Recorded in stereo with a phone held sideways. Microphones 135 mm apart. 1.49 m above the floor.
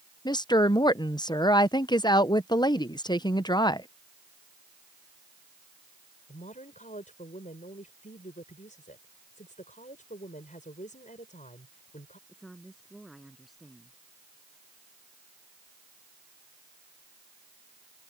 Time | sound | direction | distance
0.2 | a woman speaking | 30° left (ahead or behind) | ?
6.3 | a woman speaking | 65° left (ahead or behind) | ?
12.3 | a woman speaking | centre (ahead or behind) | ?